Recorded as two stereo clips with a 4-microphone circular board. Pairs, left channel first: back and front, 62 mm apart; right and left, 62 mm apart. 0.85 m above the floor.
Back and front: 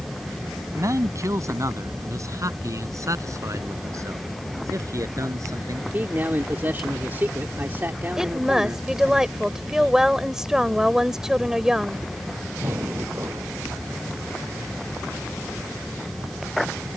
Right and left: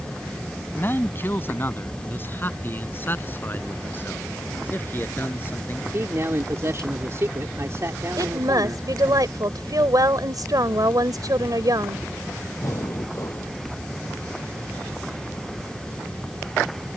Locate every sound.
0.8 s a man speaking: 35° right
5.9 s a man speaking: 55° left
8.2 s a woman speaking: 80° left
12.6 s breathing: 50° right